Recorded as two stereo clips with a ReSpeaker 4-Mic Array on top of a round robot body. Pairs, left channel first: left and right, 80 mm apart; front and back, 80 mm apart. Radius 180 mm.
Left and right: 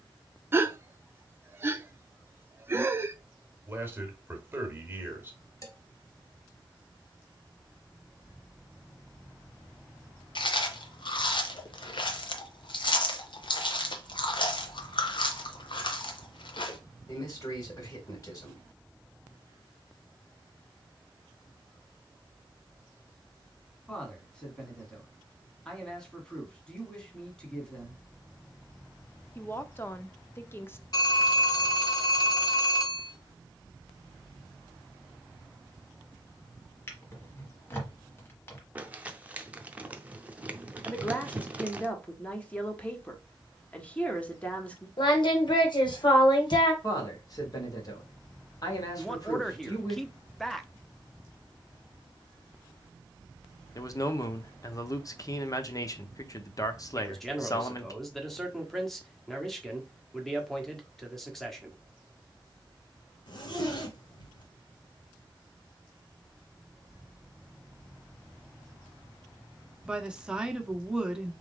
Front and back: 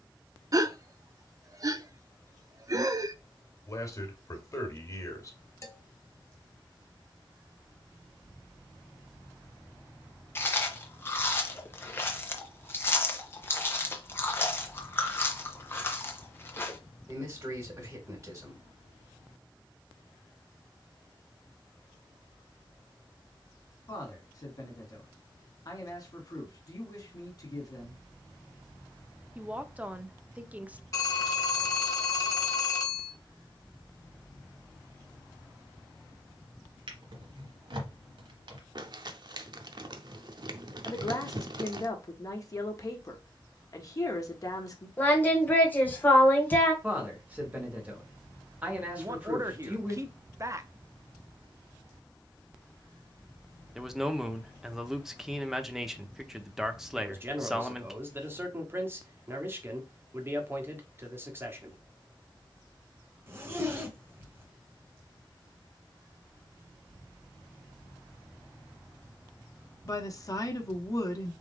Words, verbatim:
Lasted for thirty years. The mysteries of hypnotism. Father, said Benedetto, I have asked for proofs. Do you wish me to give them? He walked on, thinking. And the glass is pinned up with nice yellow paper. And here is a damask. London Bridge is falling down. Father, said Benedetto, I have asked for proofs. Order here. Do you keep back. There was no moon, and Leloup's keen imagination pictured the dark slayers. General Solomon supposed that a certain Prince Narishkin would be appointed to the succession. By the side of a wood in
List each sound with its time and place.
0.5 s a gasp: 150° right, 0.7 m
3.7 s a man speaking: 35° right, 1.7 m
5.6 s a man speaking: 50° left, 2.5 m
10.3 s chewing: 65° left, 0.9 m
17.1 s a man speaking: 130° left, 2.5 m
23.9 s a man speaking: 15° left, 2 m
29.4 s a woman speaking: 120° left, 0.9 m
30.9 s a phone ringing: 50° left, 1.8 m
36.9 s a drawer: 155° left, 1.2 m
38.8 s crumpling: 160° right, 0.9 m
40.9 s a woman speaking: 20° left, 1.5 m
45.0 s singing: 70° left, 1.4 m
46.8 s a man speaking: 110° left, 2.5 m
49.0 s a man speaking: 175° left, 1.0 m
53.8 s a man speaking: 95° left, 1.0 m
57.0 s a man speaking: 170° left, 1.5 m
63.3 s a zipper: 120° left, 1.4 m
69.8 s a woman speaking: 15° right, 1.3 m